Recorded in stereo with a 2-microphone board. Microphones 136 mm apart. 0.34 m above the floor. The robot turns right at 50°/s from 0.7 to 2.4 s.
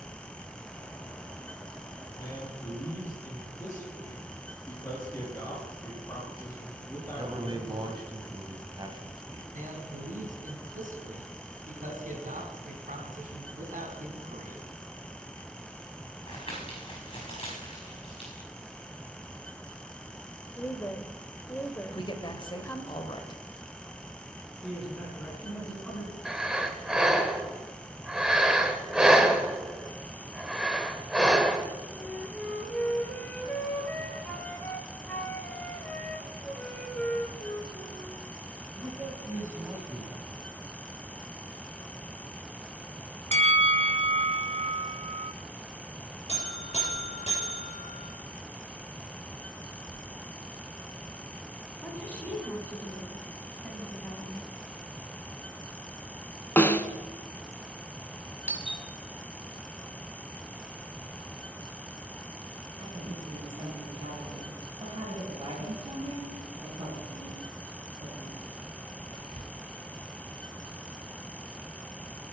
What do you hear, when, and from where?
2.2 s a man speaking: 25° left (ahead or behind), 8.5 m; by 8.2 s 15° left (ahead or behind), 8.5 m
7.2 s a man speaking: 30° right (ahead or behind), 1.7 m
9.5 s a man speaking: 65° right (ahead or behind), 3 m
16.3 s crumpling: 40° left (ahead or behind), 6 m
20.6 s a woman speaking: 15° left (ahead or behind), 1.0 m
21.9 s a woman speaking: 35° left (ahead or behind), 1.6 m
24.6 s a man speaking: 5° left (ahead or behind), 3.5 m
26.2 s breathing: 5° right (ahead or behind), 1.6 m
31.9 s a flute: 15° left (ahead or behind), 1.6 m
38.8 s a man speaking: 25° right (ahead or behind), 2.5 m
43.3 s a bell: 45° right (ahead or behind), 0.6 m
46.3 s a buzzer: 45° left (ahead or behind), 7 m
51.8 s a woman speaking: 10° left (ahead or behind), 2.5 m
56.6 s a snare drum: 15° left (ahead or behind), 0.9 m
58.5 s a doorbell: 10° left (ahead or behind), 2 m
62.8 s a woman speaking: 40° right (ahead or behind), 8 m
69.1 s whispering: 30° left (ahead or behind), 1.3 m